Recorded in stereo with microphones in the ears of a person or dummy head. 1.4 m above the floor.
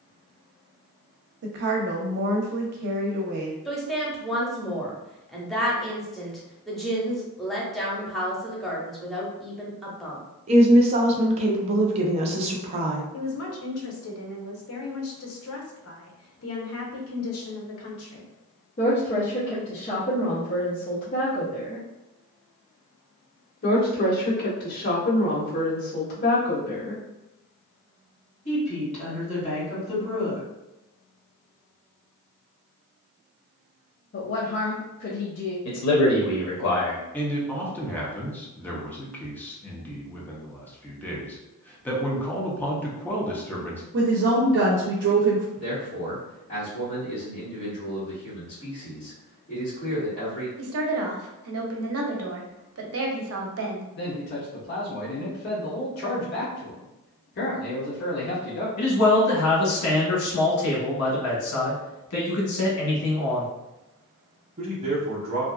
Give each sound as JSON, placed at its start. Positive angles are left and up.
{"t": 1.4, "sound": "a woman speaking", "side_deg": -55, "distance_m": 0.6}
{"t": 3.6, "sound": "a woman speaking", "side_deg": 0, "distance_m": 0.6}
{"t": 10.5, "sound": "a woman speaking", "side_deg": -35, "distance_m": 0.6}
{"t": 13.1, "sound": "a woman speaking", "side_deg": 75, "distance_m": 0.8}
{"t": 18.8, "sound": "a woman speaking", "side_deg": 30, "distance_m": 0.7}
{"t": 23.6, "sound": "a woman speaking", "side_deg": 55, "distance_m": 1.1}
{"t": 28.4, "sound": "a woman speaking", "side_deg": 35, "distance_m": 1.7}
{"t": 34.1, "sound": "a woman speaking", "side_deg": 55, "distance_m": 0.6}
{"t": 35.6, "sound": "a man speaking", "side_deg": 85, "distance_m": 0.7}
{"t": 37.1, "sound": "a man speaking", "side_deg": 10, "distance_m": 0.7}
{"t": 43.9, "sound": "a woman speaking", "side_deg": -65, "distance_m": 0.6}
{"t": 45.5, "sound": "a man speaking", "side_deg": 30, "distance_m": 1.5}
{"t": 50.6, "sound": "a woman speaking", "side_deg": -70, "distance_m": 0.7}
{"t": 54.0, "sound": "a man speaking", "side_deg": 60, "distance_m": 0.8}
{"t": 58.8, "sound": "a man speaking", "side_deg": 85, "distance_m": 1.1}
{"t": 64.6, "sound": "a man speaking", "side_deg": -35, "distance_m": 0.7}